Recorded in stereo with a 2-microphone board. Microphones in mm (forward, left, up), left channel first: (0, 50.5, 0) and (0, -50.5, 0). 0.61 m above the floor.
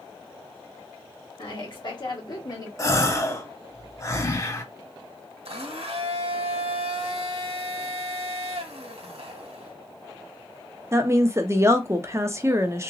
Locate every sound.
1.4 s a woman speaking: 55° left (ahead or behind), 1.9 m; by 2.7 s 40° left (ahead or behind), 1.4 m
2.8 s a gasp: 30° left (ahead or behind), 0.7 m
5.5 s a blender: 80° right, 0.9 m
10.9 s a woman speaking: 30° right (ahead or behind), 0.6 m